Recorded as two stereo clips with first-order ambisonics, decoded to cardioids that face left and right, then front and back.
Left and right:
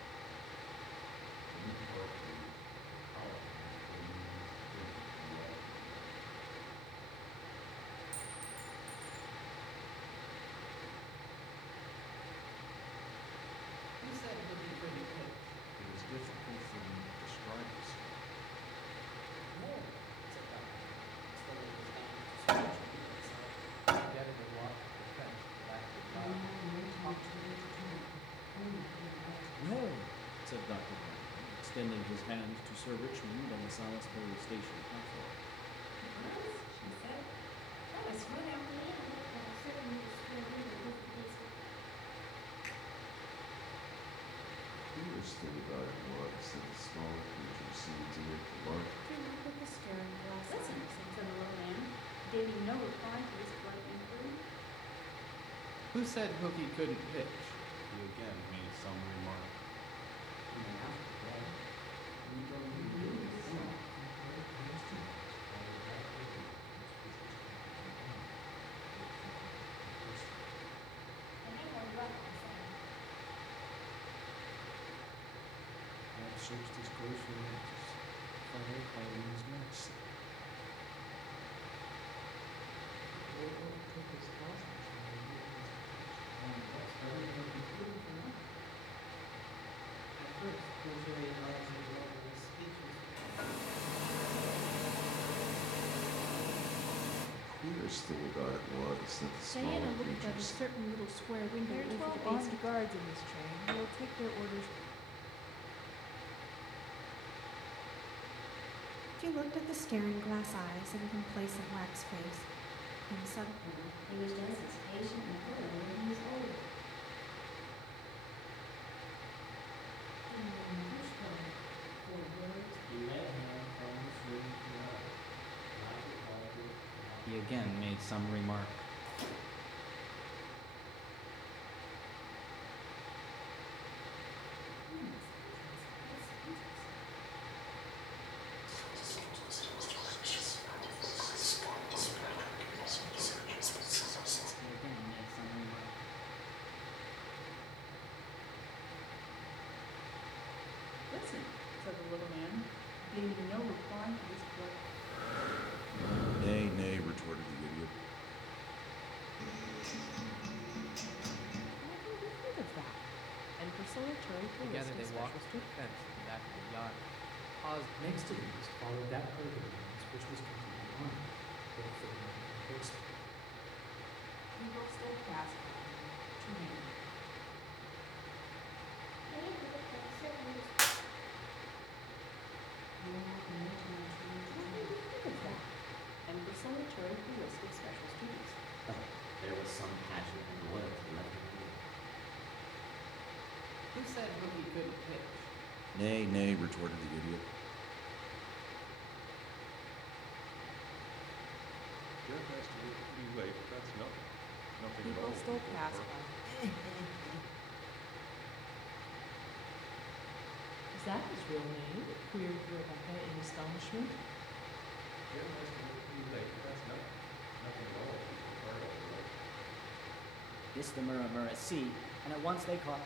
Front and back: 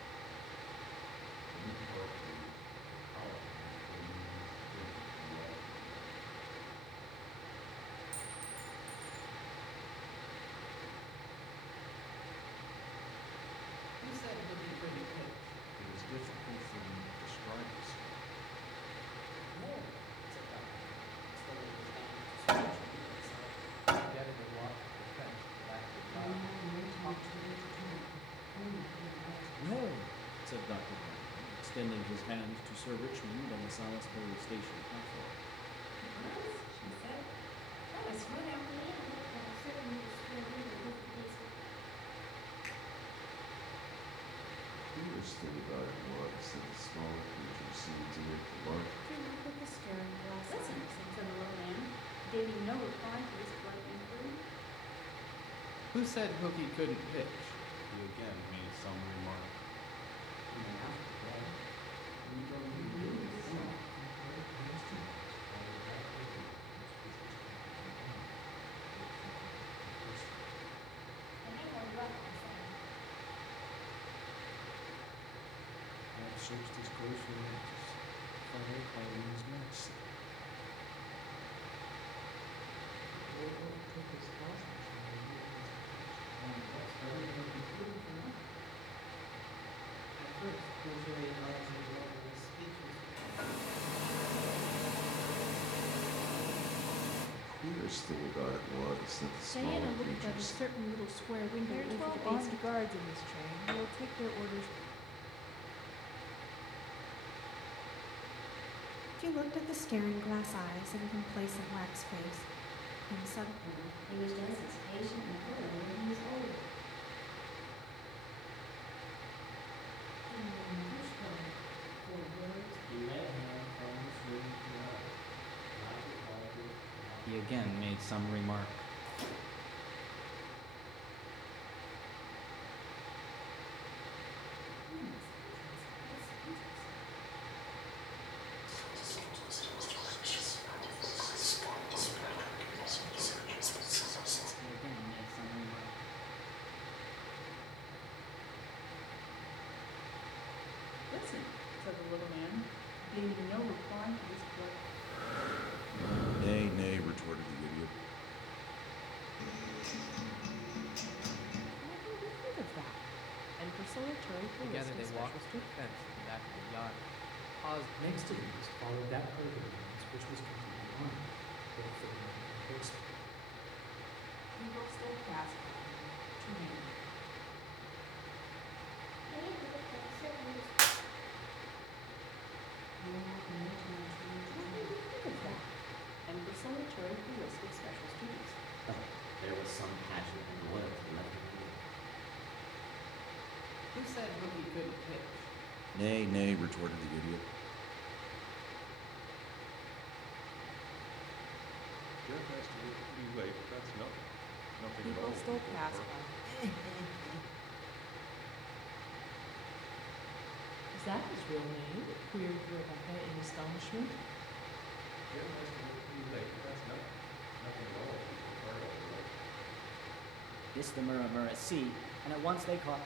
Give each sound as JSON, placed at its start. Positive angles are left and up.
{"t": 1.5, "sound": "a man speaking", "azimuth_deg": 60, "distance_m": 4.5}
{"t": 8.1, "sound": "a clink", "azimuth_deg": -135, "distance_m": 1.6}
{"t": 14.0, "sound": "a man speaking", "azimuth_deg": -140, "distance_m": 3.0}
{"t": 15.8, "sound": "a man speaking", "azimuth_deg": 50, "distance_m": 1.2}
{"t": 19.5, "sound": "a man speaking", "azimuth_deg": -80, "distance_m": 2.5}
{"t": 22.5, "sound": "hammering", "azimuth_deg": -125, "distance_m": 2.5}
{"t": 24.0, "sound": "a man speaking", "azimuth_deg": -125, "distance_m": 1.9}
{"t": 26.1, "sound": "a woman speaking", "azimuth_deg": 85, "distance_m": 6.5}
{"t": 29.6, "sound": "a man speaking", "azimuth_deg": 60, "distance_m": 0.6}
{"t": 36.0, "sound": "a woman speaking", "azimuth_deg": 75, "distance_m": 5.0}
{"t": 38.7, "sound": "a woman speaking", "azimuth_deg": 95, "distance_m": 5.5}
{"t": 42.6, "sound": "a finger snap", "azimuth_deg": 75, "distance_m": 5.0}
{"t": 44.7, "sound": "a man speaking", "azimuth_deg": 130, "distance_m": 1.1}
{"t": 49.0, "sound": "a woman speaking", "azimuth_deg": -110, "distance_m": 1.8}
{"t": 50.5, "sound": "a woman speaking", "azimuth_deg": 70, "distance_m": 1.6}
{"t": 55.9, "sound": "a man speaking", "azimuth_deg": -25, "distance_m": 0.7}
{"t": 57.9, "sound": "a man speaking", "azimuth_deg": -30, "distance_m": 1.4}
{"t": 60.5, "sound": "a man speaking", "azimuth_deg": 40, "distance_m": 2.0}
{"t": 62.7, "sound": "a man speaking", "azimuth_deg": 90, "distance_m": 6.0}
{"t": 64.5, "sound": "a man speaking", "azimuth_deg": 130, "distance_m": 3.0}
{"t": 71.4, "sound": "a woman speaking", "azimuth_deg": 75, "distance_m": 4.5}
{"t": 76.1, "sound": "a man speaking", "azimuth_deg": -20, "distance_m": 1.0}
{"t": 83.1, "sound": "a woman speaking", "azimuth_deg": -140, "distance_m": 2.5}
{"t": 86.3, "sound": "a man speaking", "azimuth_deg": 65, "distance_m": 4.5}
{"t": 90.2, "sound": "a man speaking", "azimuth_deg": 65, "distance_m": 6.0}
{"t": 93.2, "sound": "a hair dryer", "azimuth_deg": 55, "distance_m": 2.0}
{"t": 97.4, "sound": "a man speaking", "azimuth_deg": -120, "distance_m": 0.8}
{"t": 99.5, "sound": "a woman speaking", "azimuth_deg": -45, "distance_m": 0.9}
{"t": 101.7, "sound": "a woman speaking", "azimuth_deg": 55, "distance_m": 0.6}
{"t": 103.7, "sound": "a piano", "azimuth_deg": -75, "distance_m": 1.2}
{"t": 109.2, "sound": "a woman speaking", "azimuth_deg": -35, "distance_m": 0.9}
{"t": 113.6, "sound": "a woman speaking", "azimuth_deg": 60, "distance_m": 6.0}
{"t": 120.3, "sound": "a woman speaking", "azimuth_deg": 75, "distance_m": 6.5}
{"t": 122.9, "sound": "a man speaking", "azimuth_deg": 90, "distance_m": 5.5}
{"t": 127.3, "sound": "a man speaking", "azimuth_deg": -175, "distance_m": 0.7}
{"t": 129.1, "sound": "a microwave", "azimuth_deg": 80, "distance_m": 6.5}
{"t": 134.9, "sound": "a woman speaking", "azimuth_deg": 75, "distance_m": 5.0}
{"t": 138.7, "sound": "whispering", "azimuth_deg": 50, "distance_m": 3.0}
{"t": 144.6, "sound": "a man speaking", "azimuth_deg": 90, "distance_m": 0.9}
{"t": 151.1, "sound": "a woman speaking", "azimuth_deg": 5, "distance_m": 1.6}
{"t": 154.8, "sound": "breathing", "azimuth_deg": 85, "distance_m": 6.0}
{"t": 156.4, "sound": "a man speaking", "azimuth_deg": 10, "distance_m": 0.6}
{"t": 159.4, "sound": "a guitar", "azimuth_deg": 5, "distance_m": 1.2}
{"t": 161.8, "sound": "a woman speaking", "azimuth_deg": 100, "distance_m": 0.5}
{"t": 164.6, "sound": "a man speaking", "azimuth_deg": -20, "distance_m": 0.6}
{"t": 168.0, "sound": "a man speaking", "azimuth_deg": -160, "distance_m": 1.8}
{"t": 174.6, "sound": "a woman speaking", "azimuth_deg": 45, "distance_m": 2.0}
{"t": 179.3, "sound": "a woman speaking", "azimuth_deg": 70, "distance_m": 6.5}
{"t": 180.8, "sound": "a clap", "azimuth_deg": -175, "distance_m": 0.7}
{"t": 183.0, "sound": "a woman speaking", "azimuth_deg": 90, "distance_m": 5.5}
{"t": 184.5, "sound": "a woman speaking", "azimuth_deg": 65, "distance_m": 1.3}
{"t": 188.9, "sound": "a man speaking", "azimuth_deg": -170, "distance_m": 1.4}
{"t": 193.9, "sound": "a man speaking", "azimuth_deg": -75, "distance_m": 1.9}
{"t": 195.9, "sound": "a man speaking", "azimuth_deg": -145, "distance_m": 0.5}
{"t": 202.3, "sound": "a man speaking", "azimuth_deg": -135, "distance_m": 1.0}
{"t": 205.0, "sound": "a woman speaking", "azimuth_deg": -130, "distance_m": 0.6}
{"t": 206.4, "sound": "laughter", "azimuth_deg": 95, "distance_m": 0.7}
{"t": 210.9, "sound": "a woman speaking", "azimuth_deg": 115, "distance_m": 1.0}
{"t": 215.3, "sound": "a man speaking", "azimuth_deg": 60, "distance_m": 4.0}
{"t": 220.8, "sound": "a man speaking", "azimuth_deg": -175, "distance_m": 0.6}